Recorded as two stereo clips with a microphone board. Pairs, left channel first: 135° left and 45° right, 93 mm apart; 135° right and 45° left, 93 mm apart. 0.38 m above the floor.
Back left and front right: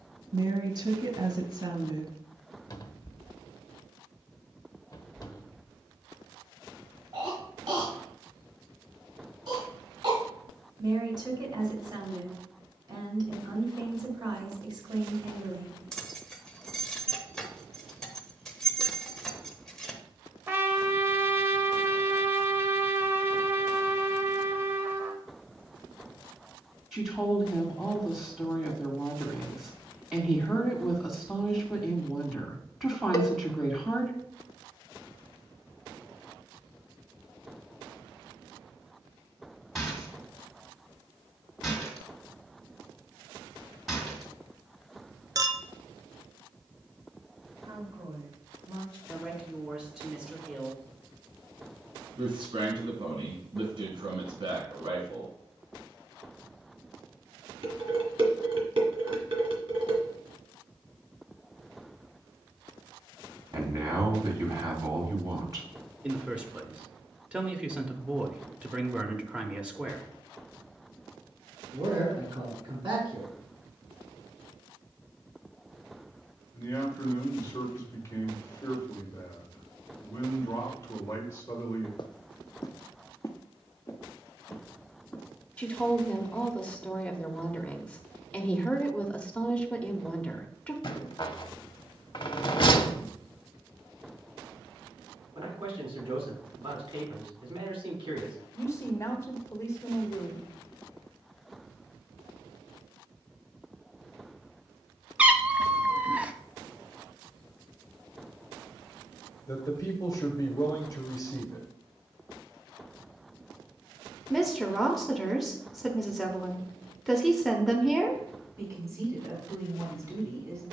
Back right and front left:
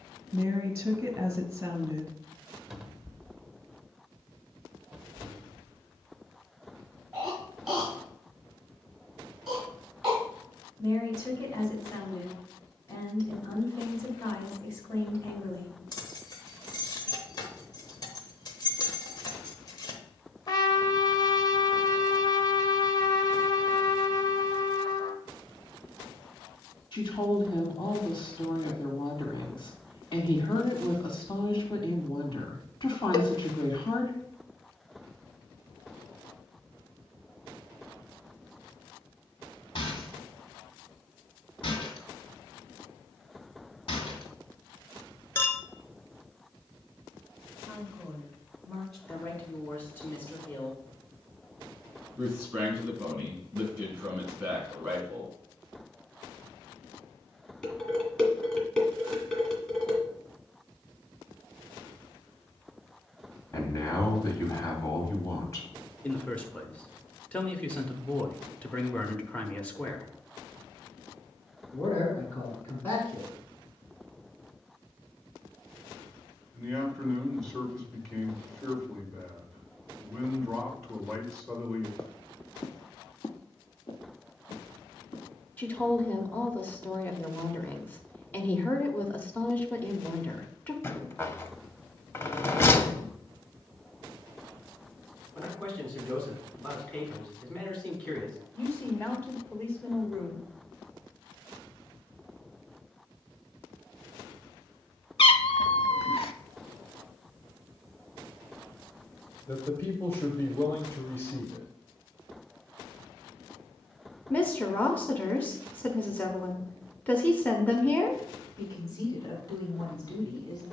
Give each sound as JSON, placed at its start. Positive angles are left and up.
{"t": 0.3, "sound": "a woman speaking", "azimuth_deg": -15, "distance_m": 2.0}
{"t": 2.7, "sound": "a cupboard door", "azimuth_deg": 130, "distance_m": 0.8}
{"t": 7.1, "sound": "a cough", "azimuth_deg": -40, "distance_m": 3.5}
{"t": 10.8, "sound": "a woman speaking", "azimuth_deg": -80, "distance_m": 3.0}
{"t": 15.9, "sound": "keys jangling", "azimuth_deg": -145, "distance_m": 1.2}
{"t": 20.5, "sound": "a trumpet", "azimuth_deg": -105, "distance_m": 0.8}
{"t": 26.9, "sound": "a woman speaking", "azimuth_deg": -130, "distance_m": 2.0}
{"t": 33.1, "sound": "a cowbell", "azimuth_deg": -175, "distance_m": 0.6}
{"t": 39.8, "sound": "a rattle", "azimuth_deg": -140, "distance_m": 2.5}
{"t": 45.4, "sound": "a clink", "azimuth_deg": -80, "distance_m": 0.6}
{"t": 47.6, "sound": "a woman speaking", "azimuth_deg": -50, "distance_m": 3.5}
{"t": 49.1, "sound": "a woman speaking", "azimuth_deg": -115, "distance_m": 1.4}
{"t": 52.2, "sound": "a man speaking", "azimuth_deg": -30, "distance_m": 4.5}
{"t": 57.6, "sound": "dishes clattering", "azimuth_deg": -50, "distance_m": 2.0}
{"t": 63.5, "sound": "a man speaking", "azimuth_deg": -85, "distance_m": 2.5}
{"t": 66.0, "sound": "a man speaking", "azimuth_deg": -95, "distance_m": 0.9}
{"t": 71.7, "sound": "a man speaking", "azimuth_deg": -65, "distance_m": 3.5}
{"t": 76.5, "sound": "a man speaking", "azimuth_deg": 150, "distance_m": 1.3}
{"t": 82.0, "sound": "footsteps", "azimuth_deg": 145, "distance_m": 0.7}
{"t": 85.6, "sound": "a woman speaking", "azimuth_deg": -165, "distance_m": 0.9}
{"t": 90.8, "sound": "a rattle", "azimuth_deg": 160, "distance_m": 0.5}
{"t": 95.3, "sound": "a man speaking", "azimuth_deg": -60, "distance_m": 4.0}
{"t": 98.5, "sound": "a woman speaking", "azimuth_deg": 165, "distance_m": 1.5}
{"t": 105.2, "sound": "a cat meowing", "azimuth_deg": -120, "distance_m": 0.5}
{"t": 109.5, "sound": "a man speaking", "azimuth_deg": 170, "distance_m": 1.7}
{"t": 114.3, "sound": "a woman speaking", "azimuth_deg": -135, "distance_m": 0.9}
{"t": 118.6, "sound": "a woman speaking", "azimuth_deg": -95, "distance_m": 2.5}